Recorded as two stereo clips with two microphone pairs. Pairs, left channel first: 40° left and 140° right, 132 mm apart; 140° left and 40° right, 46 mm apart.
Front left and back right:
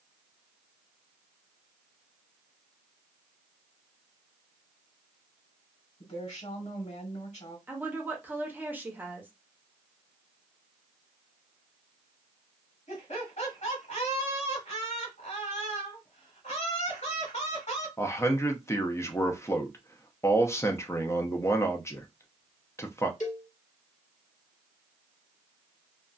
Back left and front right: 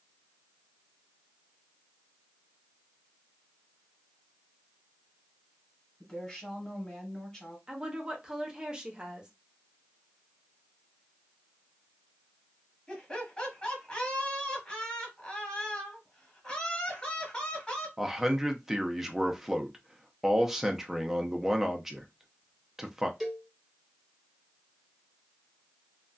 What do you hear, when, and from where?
6.0 s a woman speaking: 65° left, 1.7 m
7.7 s a woman speaking: 85° right, 0.9 m
12.9 s laughter: 65° left, 1.7 m
18.0 s a man speaking: 20° left, 0.6 m
23.2 s a cowbell: 40° left, 1.3 m